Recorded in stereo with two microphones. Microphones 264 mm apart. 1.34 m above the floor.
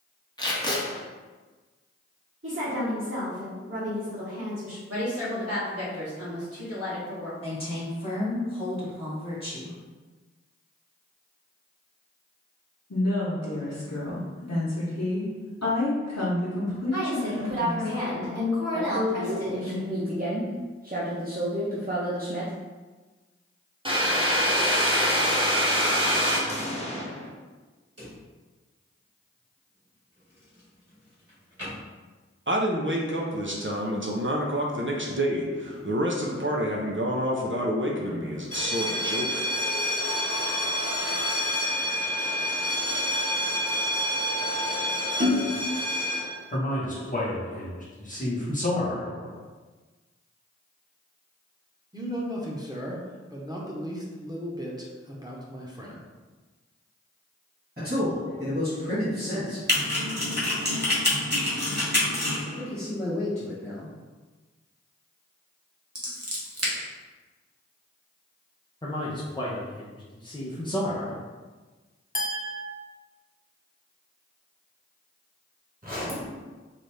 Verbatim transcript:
He sat down himself and, rubbing his little hands, was Ready circled about the victors and was too delighted for work. Maintain firm hold upon virtue. No, dearest girl, answered he. I come to complete Hyacinth put out her hand, and Coronel pressed it. You should meet again, shouted the soldier to Father De Smet. I didn't wake up this time until nine o'clock the next day, the rest of the party having gone off without awakening me as a sort of joke. Her mind is quite unhinged, you see, from sorrow. You know nothing, sir, but not the least little bit about my friend. At all, in the most primitive sense. I can see my way to it now. Her mind is quite unhinged, you see, from sorrow.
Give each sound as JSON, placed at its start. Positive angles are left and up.
{"t": 0.4, "sound": "tape being pulled", "side_deg": 15, "distance_m": 0.8}
{"t": 2.4, "sound": "a woman speaking", "side_deg": -55, "distance_m": 1.3}
{"t": 4.9, "sound": "a woman speaking", "side_deg": -65, "distance_m": 1.6}
{"t": 7.4, "sound": "a woman speaking", "side_deg": 20, "distance_m": 1.3}
{"t": 12.9, "sound": "a woman speaking", "side_deg": 75, "distance_m": 0.8}
{"t": 16.9, "sound": "a woman speaking", "side_deg": -85, "distance_m": 2.0}
{"t": 18.7, "sound": "a woman speaking", "side_deg": -35, "distance_m": 0.5}
{"t": 23.9, "sound": "a hair dryer", "side_deg": -20, "distance_m": 0.8}
{"t": 26.5, "sound": "a pop", "side_deg": 25, "distance_m": 0.7}
{"t": 28.0, "sound": "a drawer", "side_deg": -60, "distance_m": 1.7}
{"t": 32.5, "sound": "a man speaking", "side_deg": -50, "distance_m": 0.6}
{"t": 38.5, "sound": "a bell", "side_deg": 60, "distance_m": 0.6}
{"t": 45.2, "sound": "hammering", "side_deg": -35, "distance_m": 0.5}
{"t": 46.5, "sound": "a man speaking", "side_deg": 30, "distance_m": 1.3}
{"t": 51.9, "sound": "a man speaking", "side_deg": -15, "distance_m": 0.7}
{"t": 57.8, "sound": "a man speaking", "side_deg": -35, "distance_m": 1.4}
{"t": 59.7, "sound": "typing on a keyboard", "side_deg": -40, "distance_m": 1.5}
{"t": 62.5, "sound": "a man speaking", "side_deg": 5, "distance_m": 0.9}
{"t": 66.0, "sound": "scissors", "side_deg": -65, "distance_m": 1.0}
{"t": 68.8, "sound": "a man speaking", "side_deg": 20, "distance_m": 0.5}
{"t": 72.2, "sound": "a clink", "side_deg": 30, "distance_m": 0.7}
{"t": 75.8, "sound": "a zipper", "side_deg": -35, "distance_m": 1.1}